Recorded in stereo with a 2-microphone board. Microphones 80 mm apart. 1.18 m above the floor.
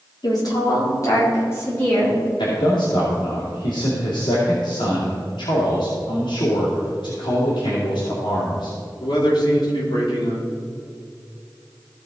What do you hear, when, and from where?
0.2 s a woman speaking: 60° left (ahead or behind), 3 m; by 2.2 s 20° left (ahead or behind), 4.5 m
2.4 s a man speaking: 85° left, 2.5 m
9.0 s a man speaking: 65° left (ahead or behind), 3.5 m